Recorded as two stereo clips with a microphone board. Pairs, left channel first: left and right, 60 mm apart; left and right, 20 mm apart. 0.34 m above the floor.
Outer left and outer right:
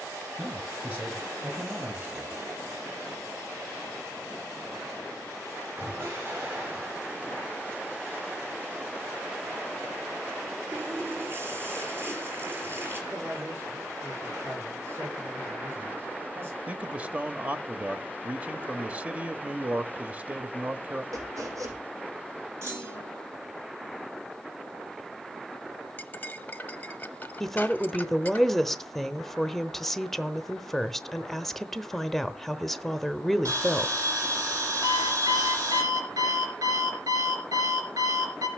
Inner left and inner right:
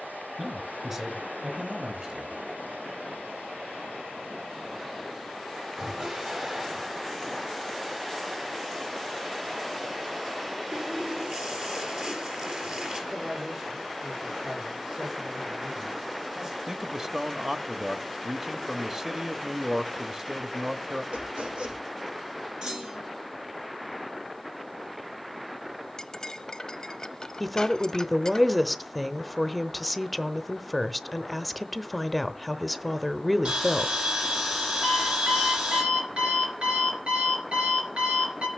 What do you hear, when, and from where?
0.4 s a man speaking: 25° right (ahead or behind), 4.5 m; by 2.4 s 30° right (ahead or behind), 7 m
5.8 s an explosion: 45° right (ahead or behind), 8 m
10.7 s a running tap: 40° right (ahead or behind), 4 m
13.1 s a man speaking: 40° right (ahead or behind), 7.5 m
16.7 s a man speaking: 25° right (ahead or behind), 1.0 m
21.1 s chopping: 70° right (ahead or behind), 5.5 m
22.6 s a clunk: 50° right (ahead or behind), 9 m
26.0 s cutlery clinking: 35° left (ahead or behind), 0.9 m
27.4 s a woman speaking: 5° left (ahead or behind), 0.8 m
33.5 s a bell: 60° right (ahead or behind), 8.5 m
34.8 s an alarm clock: 75° right (ahead or behind), 3.5 m